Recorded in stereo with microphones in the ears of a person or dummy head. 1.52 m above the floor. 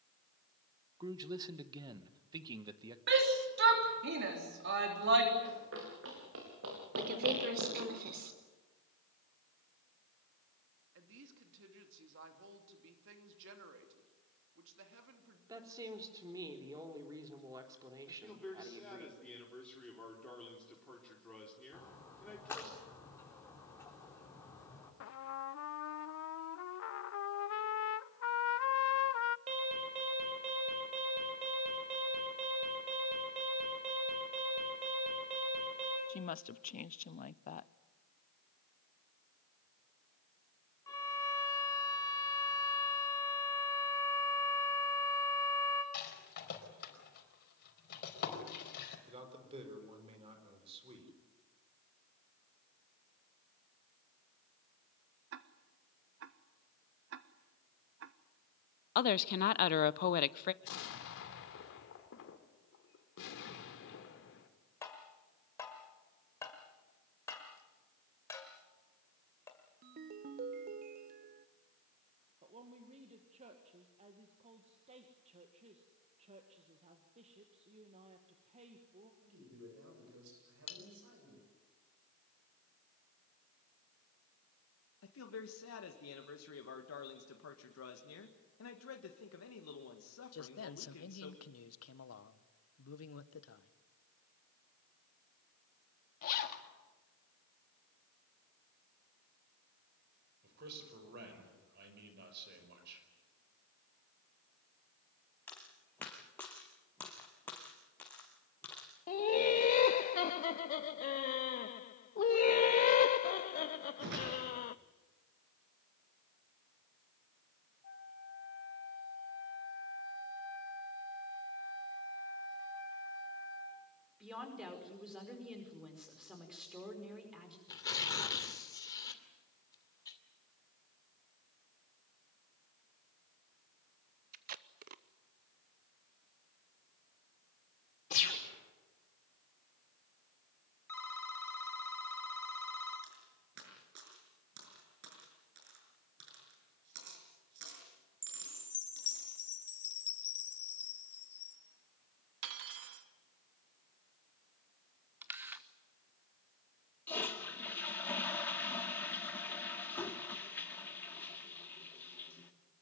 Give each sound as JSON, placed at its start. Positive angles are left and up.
{"t": 1.0, "sound": "a man speaking", "side_deg": -20, "distance_m": 1.3}
{"t": 3.1, "sound": "a shout", "side_deg": -65, "distance_m": 3.5}
{"t": 5.5, "sound": "running footsteps", "side_deg": -70, "distance_m": 8.0}
{"t": 7.0, "sound": "a woman speaking", "side_deg": -50, "distance_m": 4.0}
{"t": 10.9, "sound": "a woman speaking", "side_deg": -70, "distance_m": 3.0}
{"t": 15.5, "sound": "a woman speaking", "side_deg": -20, "distance_m": 3.5}
{"t": 18.1, "sound": "a man speaking", "side_deg": 10, "distance_m": 4.0}
{"t": 21.7, "sound": "a splash", "side_deg": 10, "distance_m": 4.0}
{"t": 25.0, "sound": "a trumpet", "side_deg": 80, "distance_m": 0.5}
{"t": 29.5, "sound": "an alarm", "side_deg": -35, "distance_m": 9.5}
{"t": 36.1, "sound": "a woman speaking", "side_deg": 35, "distance_m": 0.6}
{"t": 40.9, "sound": "a violin", "side_deg": 15, "distance_m": 2.0}
{"t": 45.9, "sound": "a rattle", "side_deg": 60, "distance_m": 4.5}
{"t": 49.1, "sound": "a man speaking", "side_deg": -30, "distance_m": 5.0}
{"t": 55.3, "sound": "ticking", "side_deg": -65, "distance_m": 0.7}
{"t": 59.0, "sound": "a woman speaking", "side_deg": 50, "distance_m": 0.6}
{"t": 60.6, "sound": "an explosion", "side_deg": 70, "distance_m": 2.0}
{"t": 64.8, "sound": "tapping", "side_deg": 10, "distance_m": 1.6}
{"t": 69.8, "sound": "a ringtone", "side_deg": -40, "distance_m": 0.6}
{"t": 72.4, "sound": "a woman speaking", "side_deg": -40, "distance_m": 1.8}
{"t": 79.2, "sound": "a man speaking", "side_deg": -80, "distance_m": 8.0}
{"t": 80.7, "sound": "cutlery clinking", "side_deg": 30, "distance_m": 1.1}
{"t": 85.0, "sound": "a man speaking", "side_deg": 85, "distance_m": 1.7}
{"t": 90.3, "sound": "a man speaking", "side_deg": 80, "distance_m": 1.4}
{"t": 96.2, "sound": "a zipper", "side_deg": 50, "distance_m": 2.0}
{"t": 100.4, "sound": "a man speaking", "side_deg": -60, "distance_m": 5.0}
{"t": 105.5, "sound": "a dropped coin", "side_deg": 15, "distance_m": 4.5}
{"t": 109.1, "sound": "laughter", "side_deg": 45, "distance_m": 0.5}
{"t": 114.0, "sound": "a whoosh", "side_deg": -60, "distance_m": 7.5}
{"t": 117.8, "sound": "a flute", "side_deg": 60, "distance_m": 3.0}
{"t": 124.2, "sound": "a woman speaking", "side_deg": -5, "distance_m": 4.5}
{"t": 127.7, "sound": "tearing paper", "side_deg": 20, "distance_m": 2.5}
{"t": 134.3, "sound": "tape being pulled", "side_deg": -50, "distance_m": 0.5}
{"t": 138.1, "sound": "a gunshot", "side_deg": 45, "distance_m": 5.5}
{"t": 140.9, "sound": "a phone ringing", "side_deg": 10, "distance_m": 1.5}
{"t": 143.0, "sound": "a dropped coin", "side_deg": -65, "distance_m": 6.5}
{"t": 148.2, "sound": "a chime", "side_deg": 25, "distance_m": 0.7}
{"t": 152.4, "sound": "cutlery clinking", "side_deg": -60, "distance_m": 1.3}
{"t": 155.2, "sound": "a camera shutter", "side_deg": -15, "distance_m": 1.0}
{"t": 157.1, "sound": "a toilet flushing", "side_deg": 15, "distance_m": 1.8}